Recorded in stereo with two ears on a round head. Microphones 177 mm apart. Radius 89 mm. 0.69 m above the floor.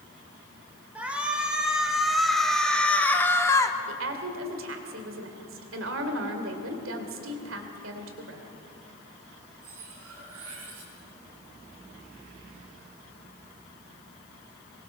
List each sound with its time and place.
0.9 s a shout: 5° right (ahead or behind), 2.5 m; by 3.8 s 20° left (ahead or behind), 1.4 m
3.9 s a woman speaking: 75° right (ahead or behind), 2.5 m
9.6 s cutlery clinking: 85° right, 6 m